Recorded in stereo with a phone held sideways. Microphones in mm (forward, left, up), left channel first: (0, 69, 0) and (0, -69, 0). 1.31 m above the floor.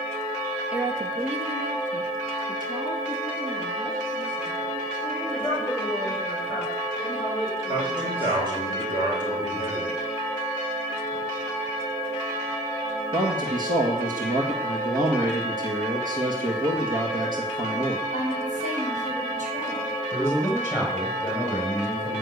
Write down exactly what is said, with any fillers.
Erica, breathing in through. The tall people in the the dark of the Lord is your cup. Come three thousand to the guard will be headed. The problem to be solved was to market an agglomerated material so as to avoid the drawbacks of fine ore. I'm not saying he would betray. There was a little chapel down the lane from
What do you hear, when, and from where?
0.7 s a woman speaking: 10° right (ahead or behind), 0.9 m; by 6.3 s 70° right (ahead or behind), 5.5 m
5.3 s a woman speaking: 10° right (ahead or behind), 6.5 m
7.7 s a man speaking: 30° right (ahead or behind), 5.5 m
13.1 s a man speaking: 75° right (ahead or behind), 1.9 m
18.1 s a woman speaking: 75° right (ahead or behind), 4.5 m
20.1 s a man speaking: 10° left (ahead or behind), 6.5 m